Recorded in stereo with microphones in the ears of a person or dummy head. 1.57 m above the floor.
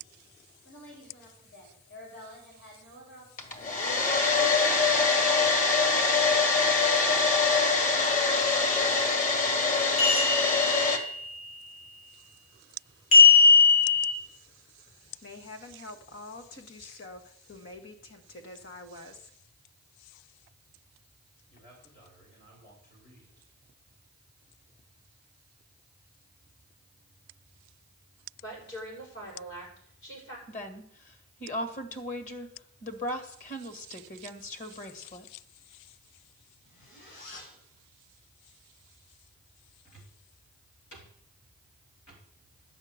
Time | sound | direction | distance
0.7 | a woman speaking | 85° left | 5 m
3.4 | a hair dryer | 50° left (ahead or behind) | 1.8 m
10.0 | a chime | 65° left (ahead or behind) | 8.5 m
15.2 | a woman speaking | 70° left (ahead or behind) | 1.8 m
21.5 | a man speaking | 80° left | 6 m
28.4 | a woman speaking | 80° left | 7 m
30.5 | a woman speaking | 50° left (ahead or behind) | 2.0 m
36.6 | a zipper | 55° left (ahead or behind) | 9.5 m
39.9 | a cupboard door | 80° left | 3.5 m